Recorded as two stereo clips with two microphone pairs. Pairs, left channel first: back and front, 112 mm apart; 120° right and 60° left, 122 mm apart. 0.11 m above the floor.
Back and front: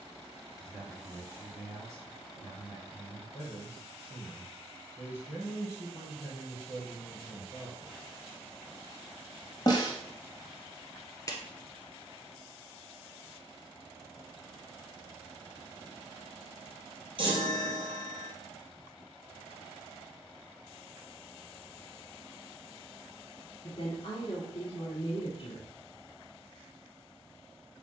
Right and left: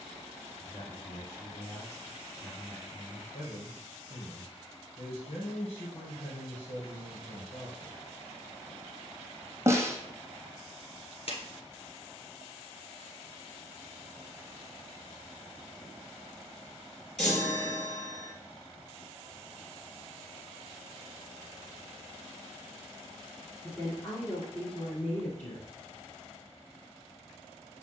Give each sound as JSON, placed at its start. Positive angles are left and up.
{"t": 0.6, "sound": "a man speaking", "azimuth_deg": -60, "distance_m": 3.5}
{"t": 3.3, "sound": "a man speaking", "azimuth_deg": -115, "distance_m": 2.5}
{"t": 9.7, "sound": "a snare drum", "azimuth_deg": 125, "distance_m": 1.3}
{"t": 11.3, "sound": "a clap", "azimuth_deg": -130, "distance_m": 1.3}
{"t": 17.2, "sound": "a chime", "azimuth_deg": -35, "distance_m": 3.5}
{"t": 23.6, "sound": "a woman speaking", "azimuth_deg": 170, "distance_m": 1.6}